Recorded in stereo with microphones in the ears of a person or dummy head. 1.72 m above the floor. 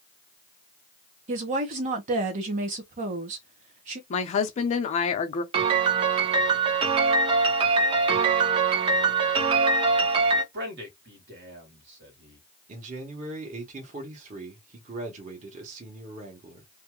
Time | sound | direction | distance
1.3 | a woman speaking | 35° right (ahead or behind) | 0.7 m
4.1 | a woman speaking | 40° left (ahead or behind) | 0.6 m
5.5 | a piano | 35° right (ahead or behind) | 0.6 m
10.5 | a man speaking | 65° right (ahead or behind) | 1.5 m
12.7 | a man speaking | 45° right (ahead or behind) | 1.0 m